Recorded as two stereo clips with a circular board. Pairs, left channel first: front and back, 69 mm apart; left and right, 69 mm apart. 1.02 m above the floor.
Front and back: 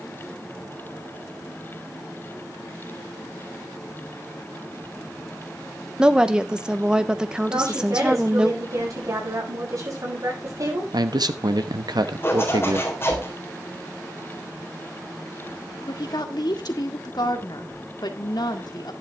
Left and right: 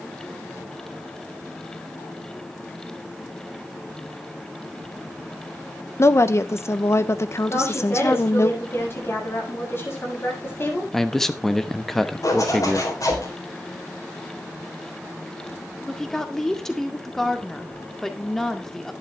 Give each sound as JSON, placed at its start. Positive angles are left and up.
{"t": 6.0, "sound": "a woman speaking", "azimuth_deg": 105, "distance_m": 0.9}
{"t": 7.5, "sound": "a woman speaking", "azimuth_deg": 145, "distance_m": 7.5}
{"t": 10.9, "sound": "a man speaking", "azimuth_deg": 175, "distance_m": 1.1}
{"t": 12.2, "sound": "a zipper", "azimuth_deg": 55, "distance_m": 4.0}
{"t": 15.9, "sound": "a woman speaking", "azimuth_deg": 5, "distance_m": 1.9}